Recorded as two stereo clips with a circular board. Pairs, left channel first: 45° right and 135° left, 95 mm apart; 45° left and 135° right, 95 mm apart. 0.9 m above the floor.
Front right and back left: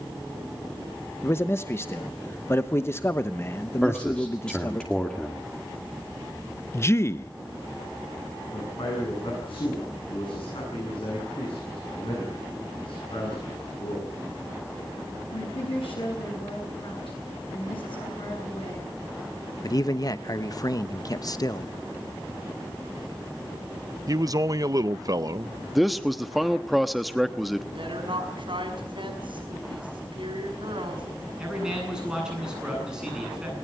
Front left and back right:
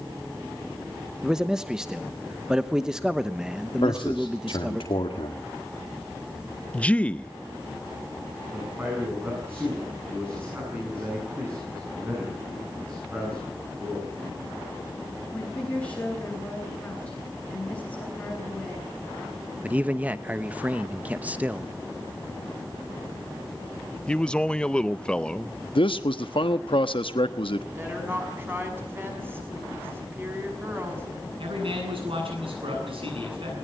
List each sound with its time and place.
1.2 s a man speaking: 60° right, 0.9 m
3.8 s a man speaking: 35° left, 2 m
6.7 s a man speaking: 20° right, 0.6 m
8.5 s a man speaking: 65° right, 8.5 m
15.3 s a woman speaking: 35° right, 9.5 m
19.6 s a man speaking: 65° right, 0.9 m
24.1 s a man speaking: 120° left, 0.6 m
25.8 s a man speaking: 45° left, 1.1 m
27.8 s a woman speaking: 160° left, 6 m
31.4 s a man speaking: 145° right, 9 m